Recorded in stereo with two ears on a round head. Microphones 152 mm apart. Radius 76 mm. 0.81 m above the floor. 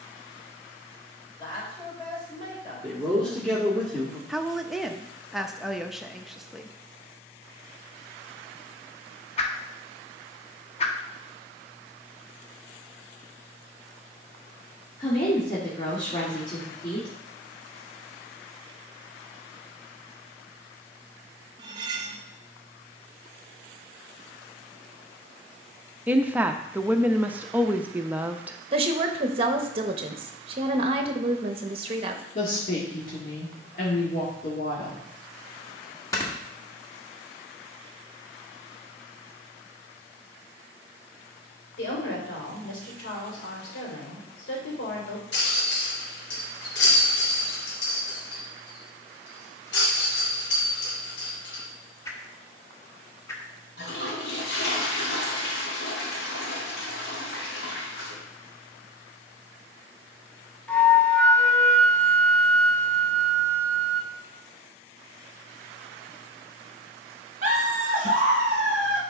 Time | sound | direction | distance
1.4 | a woman speaking | 25° left (ahead or behind) | 4 m
2.8 | a man speaking | 10° left (ahead or behind) | 1.7 m
4.3 | a woman speaking | centre (ahead or behind) | 0.5 m
9.4 | a whoosh | 35° left (ahead or behind) | 0.9 m
15.0 | a woman speaking | 30° left (ahead or behind) | 1.7 m
21.6 | cutlery clinking | 25° right (ahead or behind) | 0.8 m
26.1 | a woman speaking | 10° right (ahead or behind) | 0.5 m
28.7 | a woman speaking | 35° right (ahead or behind) | 0.8 m
32.4 | a woman speaking | 50° left (ahead or behind) | 1.5 m
36.1 | snoring | 20° left (ahead or behind) | 1.5 m
41.8 | a woman speaking | 75° left (ahead or behind) | 3 m
45.3 | a rattle | 80° left | 3 m
52.0 | a whoosh | 20° left (ahead or behind) | 1.1 m
53.8 | a toilet flushing | 65° left (ahead or behind) | 2.5 m
60.7 | a flute | 10° left (ahead or behind) | 0.8 m
67.4 | laughter | 30° right (ahead or behind) | 1.1 m